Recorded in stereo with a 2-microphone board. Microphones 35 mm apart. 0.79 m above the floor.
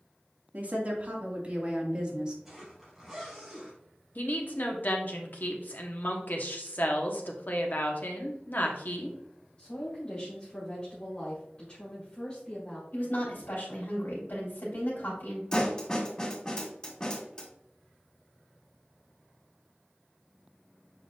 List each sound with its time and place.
0.5 s a woman speaking: 50° right (ahead or behind), 2 m; by 2.4 s 20° right (ahead or behind), 2 m
2.5 s a zipper: 5° right (ahead or behind), 3.5 m
4.2 s a woman speaking: 55° left (ahead or behind), 1.4 m
9.6 s a woman speaking: 30° left (ahead or behind), 2.5 m
12.9 s a woman speaking: 60° left (ahead or behind), 3.5 m
15.5 s a snare drum: 20° left (ahead or behind), 1.5 m